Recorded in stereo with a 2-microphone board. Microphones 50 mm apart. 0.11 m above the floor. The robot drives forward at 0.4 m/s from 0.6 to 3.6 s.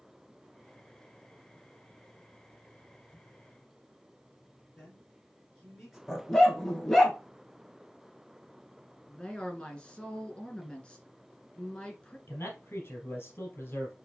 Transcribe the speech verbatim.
They are my sole ornaments. My pr- Can that creature who has still preserved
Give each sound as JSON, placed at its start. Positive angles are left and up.
{"t": 4.8, "sound": "a man speaking", "side_deg": -5, "distance_m": 1.9}
{"t": 6.1, "sound": "a dog barking", "side_deg": 5, "distance_m": 0.8}
{"t": 9.1, "sound": "a woman speaking", "side_deg": 15, "distance_m": 1.3}
{"t": 12.3, "sound": "a man speaking", "side_deg": 45, "distance_m": 2.5}